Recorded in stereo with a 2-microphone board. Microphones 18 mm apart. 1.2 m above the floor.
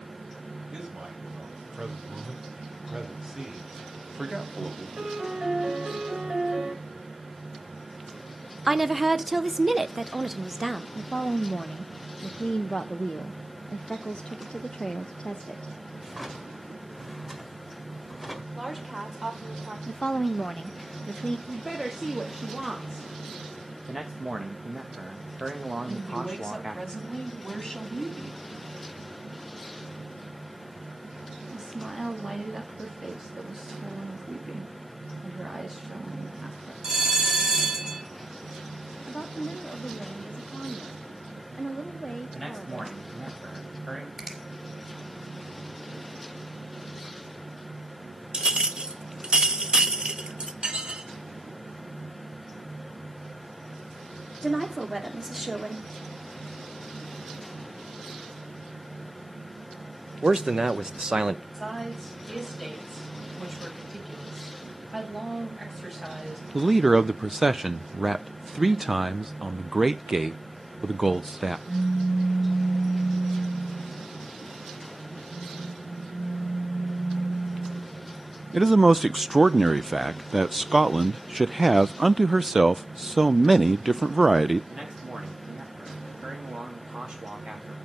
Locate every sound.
0.7 s a man speaking: 35° right (ahead or behind), 5.5 m; by 4.9 s 5° right (ahead or behind), 2 m
5.0 s a piano: 35° right (ahead or behind), 6.5 m
8.7 s a woman speaking: 10° right (ahead or behind), 0.8 m
10.9 s a woman speaking: 85° left, 0.7 m
16.0 s a drawer: 20° right (ahead or behind), 2 m
18.6 s a woman speaking: 30° right (ahead or behind), 4 m
19.9 s a woman speaking: 40° left (ahead or behind), 0.9 m
21.5 s a woman speaking: 20° right (ahead or behind), 2.5 m
23.9 s a man speaking: 25° right (ahead or behind), 1.4 m
25.9 s a woman speaking: 40° left (ahead or behind), 2.5 m
31.5 s a woman speaking: 35° right (ahead or behind), 2.5 m
36.8 s a bell: 50° right (ahead or behind), 2.5 m
39.1 s a woman speaking: 45° left (ahead or behind), 1.8 m
42.3 s a man speaking: 5° right (ahead or behind), 5.5 m
44.2 s a finger snap: 5° left (ahead or behind), 6 m
48.3 s a clink: 55° right (ahead or behind), 0.8 m
50.6 s dishes clattering: 75° right (ahead or behind), 1.0 m
54.4 s a woman speaking: 20° right (ahead or behind), 3 m
60.2 s a man speaking: 55° right (ahead or behind), 0.9 m
61.5 s a woman speaking: 5° right (ahead or behind), 7 m
66.5 s a man speaking: 25° right (ahead or behind), 0.6 m
71.7 s a pop: 25° left (ahead or behind), 1.9 m
78.5 s a man speaking: 30° right (ahead or behind), 0.5 m
84.7 s a man speaking: 65° right (ahead or behind), 2.5 m